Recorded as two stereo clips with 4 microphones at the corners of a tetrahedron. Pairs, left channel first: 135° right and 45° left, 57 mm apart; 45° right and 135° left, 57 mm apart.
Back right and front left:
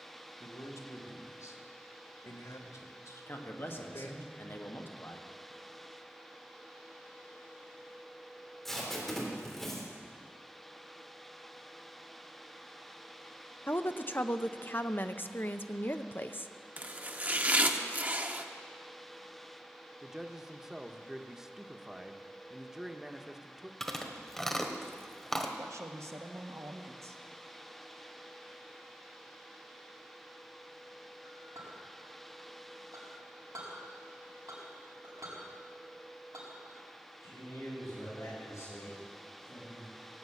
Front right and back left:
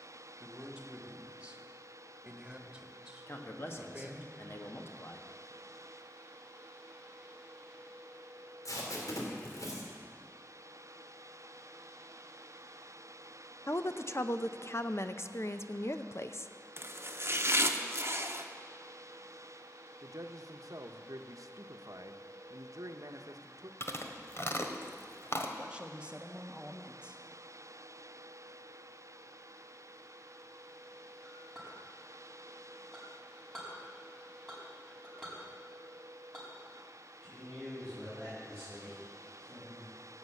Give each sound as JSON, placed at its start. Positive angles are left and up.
{"t": 0.4, "sound": "a man speaking", "azimuth_deg": -150, "distance_m": 2.0}
{"t": 3.3, "sound": "a man speaking", "azimuth_deg": -90, "distance_m": 1.6}
{"t": 8.7, "sound": "tape being pulled", "azimuth_deg": -50, "distance_m": 3.0}
{"t": 13.7, "sound": "a woman speaking", "azimuth_deg": -85, "distance_m": 0.7}
{"t": 16.8, "sound": "chopping", "azimuth_deg": 100, "distance_m": 1.0}
{"t": 20.0, "sound": "a man speaking", "azimuth_deg": 125, "distance_m": 0.8}
{"t": 23.8, "sound": "chewing", "azimuth_deg": -55, "distance_m": 1.3}
{"t": 25.6, "sound": "a woman speaking", "azimuth_deg": 65, "distance_m": 1.2}
{"t": 31.2, "sound": "a clink", "azimuth_deg": 40, "distance_m": 4.5}
{"t": 37.2, "sound": "a man speaking", "azimuth_deg": -115, "distance_m": 7.5}